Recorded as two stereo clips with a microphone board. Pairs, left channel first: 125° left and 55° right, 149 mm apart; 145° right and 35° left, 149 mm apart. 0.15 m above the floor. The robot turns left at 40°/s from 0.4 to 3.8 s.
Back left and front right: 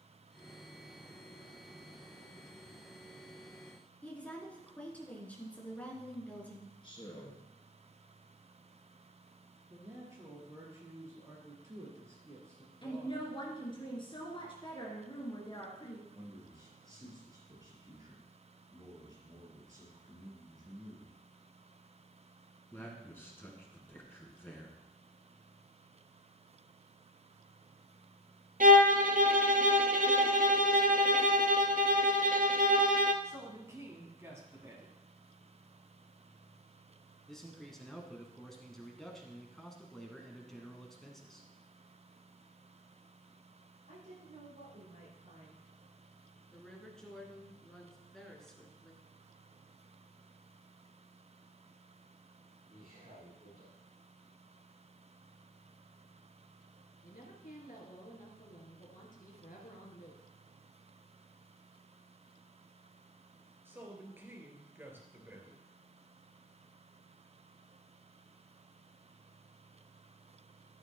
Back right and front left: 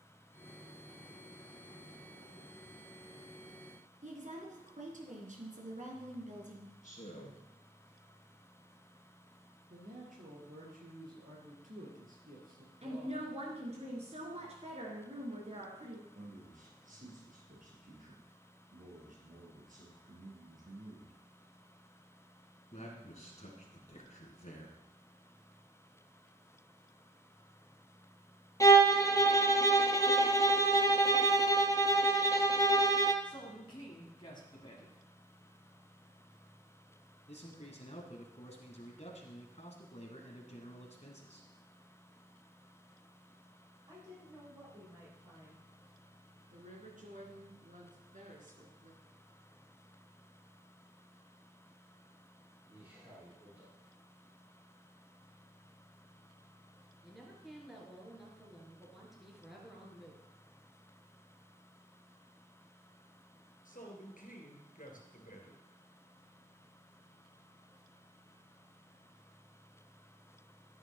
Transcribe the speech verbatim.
He examined the quaint arrangements of the rambling building. So, the natural virtues are gratuitous gifts of God. And no one can dream so much better in a room where there are pretty... Under the ceaseless persecution, Laura's morals of communities removed. Madness touched the picture there. Solomon King, gasped the bandit. This increase in output, of course, means a reduction in the cost of labor and of general expenses. I didn't know what we might find. The River Jordan runs very swiftly. You never planned that well enough alone, but want to be forever on the move. Solomon King, gasped the bandit.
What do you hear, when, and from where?
4.0 s a woman speaking: 45° left, 2.5 m
6.8 s a man speaking: straight behind, 3.5 m
9.7 s a man speaking: 15° left, 4 m
12.8 s a woman speaking: 70° left, 3 m
16.1 s a man speaking: 10° left, 3.5 m
22.7 s a man speaking: 165° right, 2.5 m
28.6 s a violin: 80° right, 0.9 m
33.2 s a man speaking: 115° right, 1.8 m
37.3 s a man speaking: 150° right, 1.5 m
43.9 s a woman speaking: 30° right, 7 m
46.5 s a woman speaking: 40° left, 2.5 m
52.7 s a man speaking: 40° right, 4.5 m
57.0 s a woman speaking: 120° left, 3 m
63.6 s a man speaking: 130° right, 2.5 m